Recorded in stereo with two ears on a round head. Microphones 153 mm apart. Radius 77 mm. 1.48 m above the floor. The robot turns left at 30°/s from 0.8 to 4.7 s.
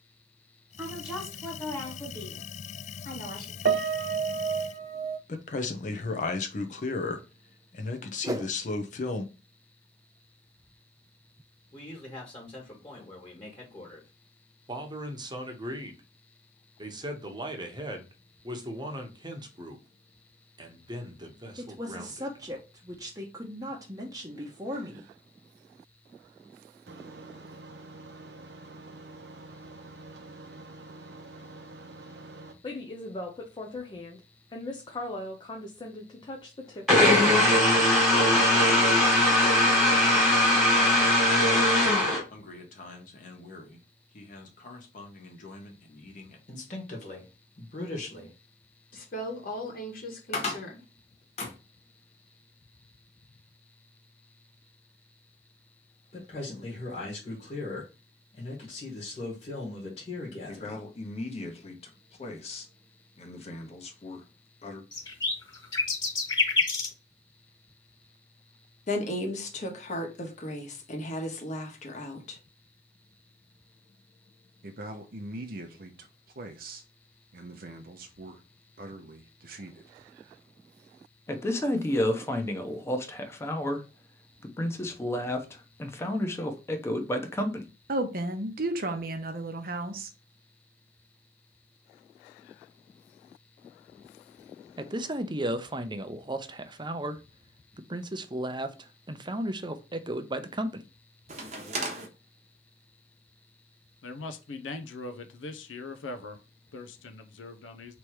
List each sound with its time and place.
0.8 s a woman speaking: 170° right, 2 m; by 3.5 s 110° left, 2 m
3.6 s a piano: 105° right, 0.5 m; by 5.2 s 135° right, 0.5 m
5.3 s a man speaking: 45° left (ahead or behind), 0.8 m
8.2 s a whoosh: 20° right (ahead or behind), 0.5 m
11.7 s a man speaking: 35° left (ahead or behind), 1.6 m
14.7 s a man speaking: 25° right (ahead or behind), 0.9 m
21.6 s a woman speaking: 20° right (ahead or behind), 0.8 m
26.9 s a microwave: 75° right (ahead or behind), 0.7 m
32.6 s a woman speaking: 25° left (ahead or behind), 0.7 m
36.9 s a blender: centre (ahead or behind), 2 m
42.3 s a man speaking: 55° left (ahead or behind), 1.3 m
46.5 s a man speaking: 50° left (ahead or behind), 1.7 m
48.9 s a woman speaking: 60° left (ahead or behind), 1.3 m
50.3 s a cupboard door: 40° left (ahead or behind), 1.2 m
56.1 s a man speaking: 40° left (ahead or behind), 1.6 m
60.5 s a man speaking: 40° left (ahead or behind), 1.1 m
64.9 s a bird: 25° left (ahead or behind), 2 m
68.9 s a woman speaking: 45° left (ahead or behind), 1.3 m
74.6 s a man speaking: 60° right (ahead or behind), 0.6 m
81.3 s a man speaking: 15° left (ahead or behind), 0.8 m
87.9 s a woman speaking: 60° right (ahead or behind), 0.7 m
94.8 s a man speaking: 30° right (ahead or behind), 0.5 m
101.3 s a crack: 45° right (ahead or behind), 0.9 m
104.0 s a man speaking: 85° left, 0.6 m